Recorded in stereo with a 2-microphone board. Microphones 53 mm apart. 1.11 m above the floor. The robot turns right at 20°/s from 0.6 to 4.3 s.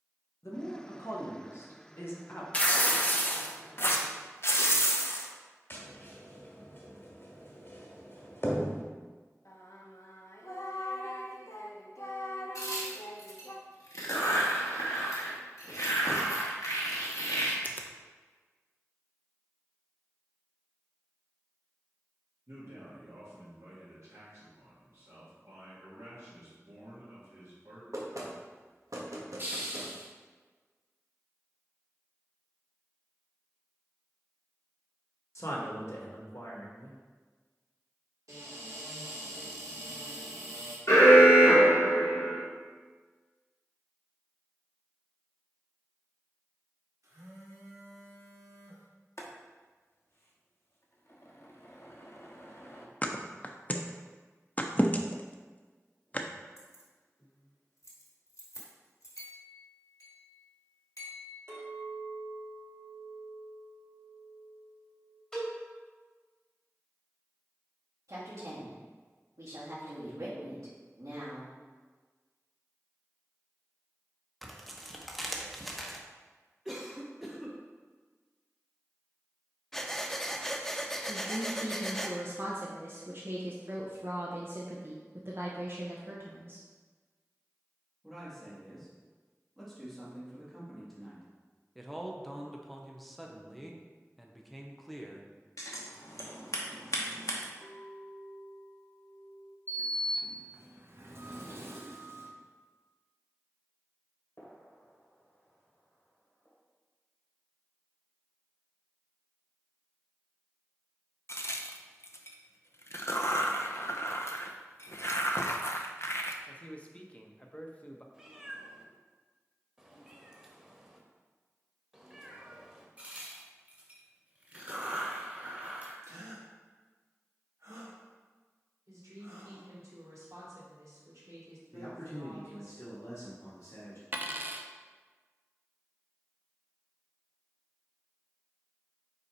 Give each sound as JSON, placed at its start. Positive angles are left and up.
{"t": 0.4, "sound": "a woman speaking", "azimuth_deg": 95, "distance_m": 1.5}
{"t": 2.5, "sound": "tearing paper", "azimuth_deg": 25, "distance_m": 0.7}
{"t": 5.7, "sound": "tapping", "side_deg": 45, "distance_m": 1.4}
{"t": 9.4, "sound": "singing", "side_deg": 60, "distance_m": 0.7}
{"t": 12.6, "sound": "a crack", "side_deg": 75, "distance_m": 1.2}
{"t": 17.6, "sound": "a finger snap", "side_deg": 30, "distance_m": 0.5}
{"t": 22.5, "sound": "a man speaking", "side_deg": -60, "distance_m": 2.5}
{"t": 27.9, "sound": "knocking", "side_deg": -75, "distance_m": 1.1}
{"t": 29.4, "sound": "a hiss", "side_deg": -50, "distance_m": 2.5}
{"t": 35.4, "sound": "a man speaking", "side_deg": 60, "distance_m": 1.4}
{"t": 38.3, "sound": "a cupboard door", "side_deg": -75, "distance_m": 2.0}
{"t": 40.9, "sound": "an alarm", "side_deg": 70, "distance_m": 2.0}
{"t": 47.0, "sound": "a phone buzzing", "side_deg": -75, "distance_m": 1.8}
{"t": 49.2, "sound": "boiling", "side_deg": 55, "distance_m": 1.0}
{"t": 53.0, "sound": "a thud", "side_deg": 30, "distance_m": 0.5}
{"t": 56.6, "sound": "keys jangling", "side_deg": 65, "distance_m": 1.5}
{"t": 59.2, "sound": "a clink", "side_deg": 85, "distance_m": 2.0}
{"t": 61.5, "sound": "a clink", "side_deg": -55, "distance_m": 2.5}
{"t": 65.3, "sound": "a cowbell", "side_deg": 10, "distance_m": 3.0}
{"t": 68.1, "sound": "a woman speaking", "side_deg": -80, "distance_m": 2.0}
{"t": 74.4, "sound": "tearing paper", "side_deg": 0, "distance_m": 0.8}
{"t": 76.7, "sound": "a cough", "side_deg": -10, "distance_m": 0.8}
{"t": 79.7, "sound": "breathing", "side_deg": 10, "distance_m": 0.6}
{"t": 81.1, "sound": "a woman speaking", "side_deg": -45, "distance_m": 0.8}
{"t": 88.0, "sound": "a man speaking", "side_deg": 5, "distance_m": 2.5}
{"t": 91.8, "sound": "a man speaking", "side_deg": 0, "distance_m": 0.8}
{"t": 95.6, "sound": "scissors", "side_deg": 75, "distance_m": 1.0}
{"t": 97.6, "sound": "a clink", "side_deg": 15, "distance_m": 0.9}
{"t": 99.7, "sound": "a sliding door", "side_deg": -50, "distance_m": 0.8}
{"t": 104.4, "sound": "a gunshot", "side_deg": 45, "distance_m": 1.9}
{"t": 111.3, "sound": "a crack", "side_deg": 50, "distance_m": 0.5}
{"t": 116.5, "sound": "a man speaking", "side_deg": 25, "distance_m": 0.8}
{"t": 118.1, "sound": "a cat meowing", "side_deg": -15, "distance_m": 1.0}
{"t": 123.0, "sound": "a crack", "side_deg": -30, "distance_m": 1.8}
{"t": 126.0, "sound": "a gasp", "side_deg": -65, "distance_m": 1.7}
{"t": 128.9, "sound": "a woman speaking", "side_deg": -70, "distance_m": 3.0}
{"t": 131.7, "sound": "a man speaking", "side_deg": 65, "distance_m": 1.3}
{"t": 134.1, "sound": "a dropped coin", "side_deg": -35, "distance_m": 0.5}